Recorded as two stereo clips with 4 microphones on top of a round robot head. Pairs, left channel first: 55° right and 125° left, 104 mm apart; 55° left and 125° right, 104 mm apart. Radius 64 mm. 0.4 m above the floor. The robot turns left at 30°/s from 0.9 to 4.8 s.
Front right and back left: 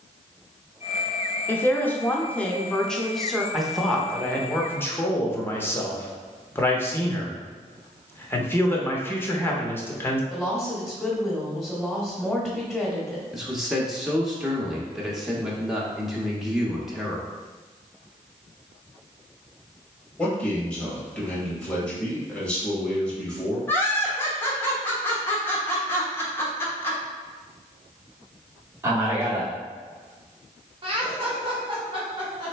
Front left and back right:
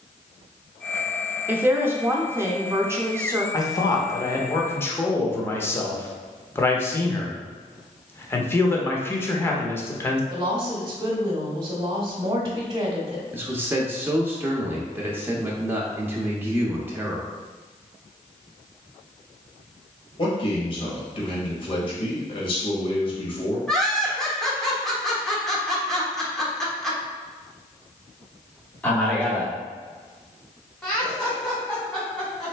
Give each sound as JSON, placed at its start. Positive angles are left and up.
{"t": 1.5, "sound": "a woman speaking", "azimuth_deg": -85, "distance_m": 0.8}
{"t": 3.5, "sound": "a man speaking", "azimuth_deg": 40, "distance_m": 0.9}
{"t": 10.3, "sound": "a woman speaking", "azimuth_deg": -135, "distance_m": 1.4}
{"t": 13.3, "sound": "a man speaking", "azimuth_deg": -155, "distance_m": 0.8}
{"t": 20.2, "sound": "a man speaking", "azimuth_deg": 25, "distance_m": 1.8}
{"t": 23.7, "sound": "laughter", "azimuth_deg": -25, "distance_m": 1.3}
{"t": 28.8, "sound": "a man speaking", "azimuth_deg": 105, "distance_m": 1.0}
{"t": 30.8, "sound": "laughter", "azimuth_deg": 120, "distance_m": 1.7}